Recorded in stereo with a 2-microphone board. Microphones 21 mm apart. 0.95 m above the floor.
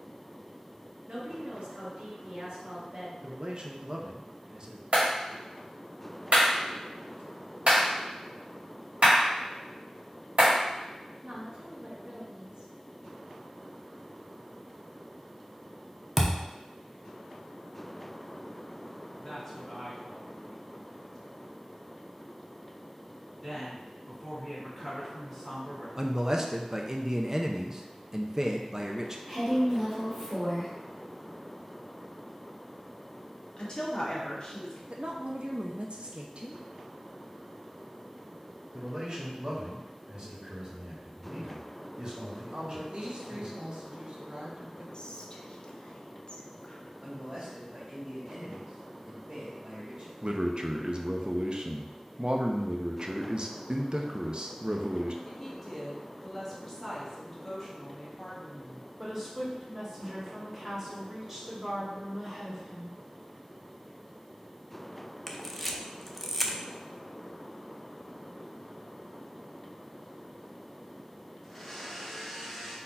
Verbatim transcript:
Nobody knows how deep the asphalt bed. The relation loving is it. Mom, tell me what it really means. That's what I call it. Then, before he had recovered from the somber river, unmolested by Indian enemies and fed by a rich heading level four. Until, however, she was that not one of your movements escaped you. The relation loving, as it occurs in the act of leaving, is one of the objects. These three small soldiers arrived at the unmolested by Indian enemies and fed by a rich. Literature is revelation. Modern literature is indecorous revelation. He did, the less precise and devotional may pardon him. But a swift messenger from the castle reached the guard room ahead of him.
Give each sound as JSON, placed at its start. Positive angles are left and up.
{"t": 1.1, "sound": "a woman speaking", "side_deg": -55, "distance_m": 2.0}
{"t": 3.2, "sound": "a man speaking", "side_deg": -45, "distance_m": 0.6}
{"t": 4.9, "sound": "a clap", "side_deg": -65, "distance_m": 1.9}
{"t": 11.2, "sound": "a woman speaking", "side_deg": -45, "distance_m": 1.3}
{"t": 16.2, "sound": "a thud", "side_deg": -10, "distance_m": 0.7}
{"t": 19.2, "sound": "a man speaking", "side_deg": 15, "distance_m": 1.3}
{"t": 23.4, "sound": "a woman speaking", "side_deg": -10, "distance_m": 2.0}
{"t": 26.0, "sound": "a man speaking", "side_deg": -30, "distance_m": 0.5}
{"t": 29.3, "sound": "a woman speaking", "side_deg": -15, "distance_m": 2.0}
{"t": 33.6, "sound": "a woman speaking", "side_deg": 30, "distance_m": 1.4}
{"t": 34.9, "sound": "a woman speaking", "side_deg": -65, "distance_m": 0.5}
{"t": 38.7, "sound": "a man speaking", "side_deg": -45, "distance_m": 1.3}
{"t": 42.5, "sound": "a woman speaking", "side_deg": -45, "distance_m": 1.1}
{"t": 44.9, "sound": "whispering", "side_deg": 40, "distance_m": 0.6}
{"t": 47.0, "sound": "a man speaking", "side_deg": -50, "distance_m": 2.0}
{"t": 50.2, "sound": "a man speaking", "side_deg": -45, "distance_m": 0.6}
{"t": 55.2, "sound": "a woman speaking", "side_deg": 0, "distance_m": 1.5}
{"t": 59.0, "sound": "a woman speaking", "side_deg": -15, "distance_m": 1.8}
{"t": 65.3, "sound": "a camera shutter", "side_deg": 5, "distance_m": 0.5}
{"t": 71.4, "sound": "a blender", "side_deg": 10, "distance_m": 1.5}